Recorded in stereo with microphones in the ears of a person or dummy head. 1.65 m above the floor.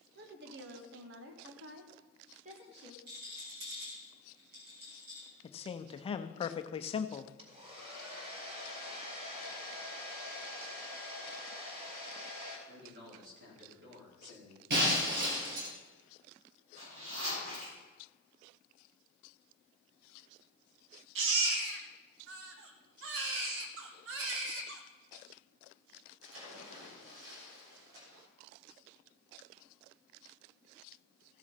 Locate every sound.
0.1 s a woman speaking: 60° right (ahead or behind), 1.8 m; by 3.0 s 25° right (ahead or behind), 1.6 m
3.1 s a rattle: 50° right (ahead or behind), 4.5 m
5.4 s a man speaking: 30° left (ahead or behind), 0.8 m
7.4 s a hair dryer: 35° right (ahead or behind), 4 m
12.7 s a man speaking: 60° right (ahead or behind), 4.5 m
14.7 s breaking glass: 65° right (ahead or behind), 4 m
16.8 s a zipper: 80° right, 6.5 m
21.1 s a baby crying: 65° right (ahead or behind), 1.3 m
26.2 s a splash: 70° right (ahead or behind), 3.5 m